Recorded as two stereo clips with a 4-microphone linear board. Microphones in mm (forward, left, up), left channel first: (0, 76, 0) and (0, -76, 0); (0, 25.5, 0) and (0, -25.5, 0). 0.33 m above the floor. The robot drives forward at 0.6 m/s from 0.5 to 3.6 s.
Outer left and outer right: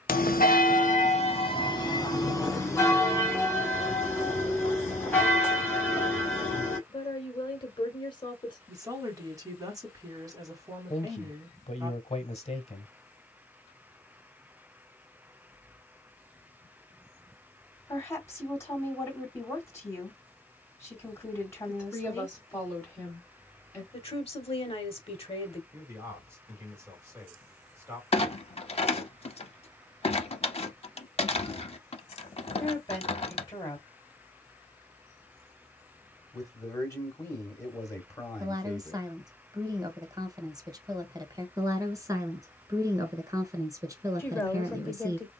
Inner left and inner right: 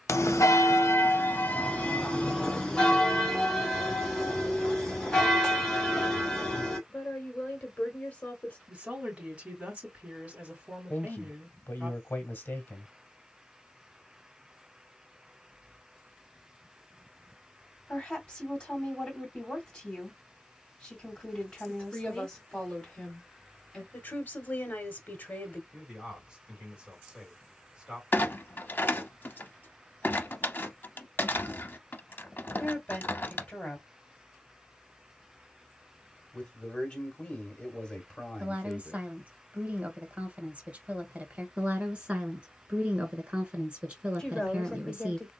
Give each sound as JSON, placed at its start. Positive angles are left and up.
{"t": 0.1, "sound": "a bell", "side_deg": 65, "distance_m": 0.5}
{"t": 6.9, "sound": "a woman speaking", "side_deg": 30, "distance_m": 1.1}
{"t": 8.7, "sound": "a woman speaking", "side_deg": -20, "distance_m": 2.0}
{"t": 10.9, "sound": "a man speaking", "side_deg": 45, "distance_m": 1.2}
{"t": 17.9, "sound": "a woman speaking", "side_deg": 15, "distance_m": 2.5}
{"t": 21.7, "sound": "a woman speaking", "side_deg": 15, "distance_m": 1.8}
{"t": 23.9, "sound": "a woman speaking", "side_deg": 40, "distance_m": 1.0}
{"t": 25.7, "sound": "a man speaking", "side_deg": -15, "distance_m": 2.0}
{"t": 28.1, "sound": "a clunk", "side_deg": 40, "distance_m": 0.6}
{"t": 32.6, "sound": "a woman speaking", "side_deg": 25, "distance_m": 1.7}
{"t": 36.3, "sound": "a man speaking", "side_deg": 20, "distance_m": 1.9}
{"t": 38.4, "sound": "a woman speaking", "side_deg": -25, "distance_m": 1.2}
{"t": 41.6, "sound": "a woman speaking", "side_deg": -20, "distance_m": 1.1}
{"t": 44.2, "sound": "a woman speaking", "side_deg": 15, "distance_m": 1.0}